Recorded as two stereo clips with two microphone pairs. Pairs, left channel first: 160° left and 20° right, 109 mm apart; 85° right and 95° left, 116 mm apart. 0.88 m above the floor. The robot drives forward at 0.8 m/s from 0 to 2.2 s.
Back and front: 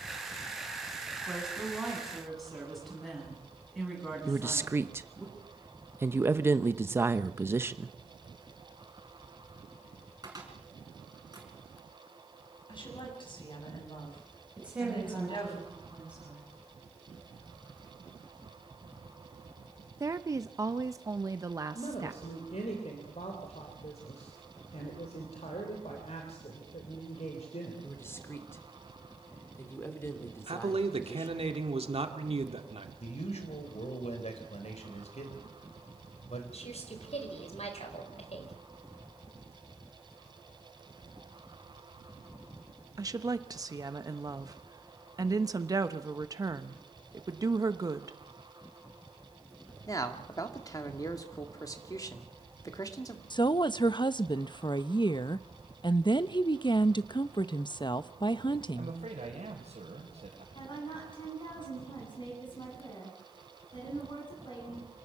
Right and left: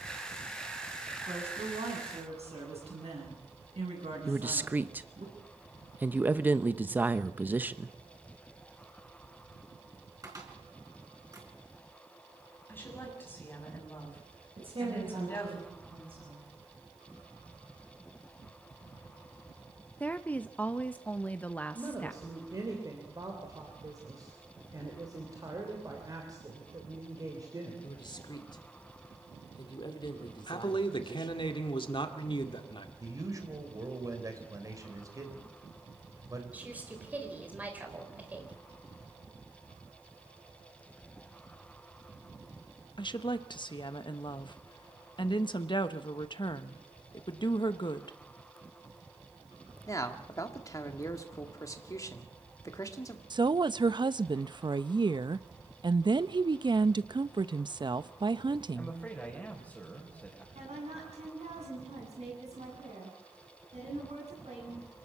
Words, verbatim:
You are discreet, and you evidently desire a position. I should like to see Emma in love. It's standing some doubt. Therapy is always only the last step. I never knew anything about the hot business, and it was entirely by accident that we engaged in it. You were discreet, and you evidently desired. Happily, the cannonading was not renewed that night. The usual whirlwind explanation was given, but sheer stupidity is my trouble, I think. I should like to see Emma in love, and in some doubt of a return. It would do her good. Now, about the Taverniers' cruel persecution, the Christians of... So was her husband for a year, and then he began to comfort himself by hunting. I'm afraid I am, sir, said I. Have I not ten thousand times made this my prayer, that in the words of Clayton,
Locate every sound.
1.3 s a woman speaking: 65° left, 8 m; by 5.3 s 70° left, 8 m
4.3 s a man speaking: 35° left, 0.9 m
10.2 s a cupboard door: 35° left, 4.5 m
12.7 s a woman speaking: 155° right, 7.5 m
14.6 s a woman speaking: 60° left, 5.5 m
20.0 s a woman speaking: 20° right, 0.6 m
21.7 s a woman speaking: 155° left, 3.5 m
27.8 s a man speaking: 130° right, 2.5 m
30.5 s a man speaking: 40° right, 2 m
33.0 s a man speaking: 155° left, 3.5 m
36.5 s a woman speaking: 170° left, 4.5 m
43.0 s a woman speaking: 60° right, 1.1 m
49.9 s a man speaking: 145° right, 2 m
53.3 s a woman speaking: 130° left, 0.6 m
58.8 s a man speaking: 5° right, 3.5 m
60.5 s a woman speaking: 115° left, 9 m